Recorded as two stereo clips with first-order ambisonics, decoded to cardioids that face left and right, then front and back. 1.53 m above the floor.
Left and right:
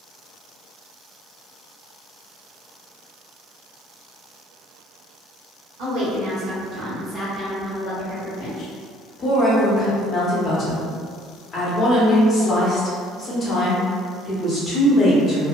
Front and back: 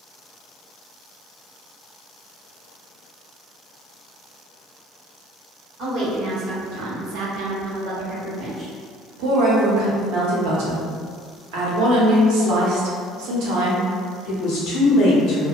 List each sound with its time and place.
5.8 s a woman speaking: 130° right, 1.2 m; by 8.7 s 120° left, 0.8 m
9.2 s a woman speaking: 155° left, 0.8 m
14.2 s a woman speaking: 25° left, 0.7 m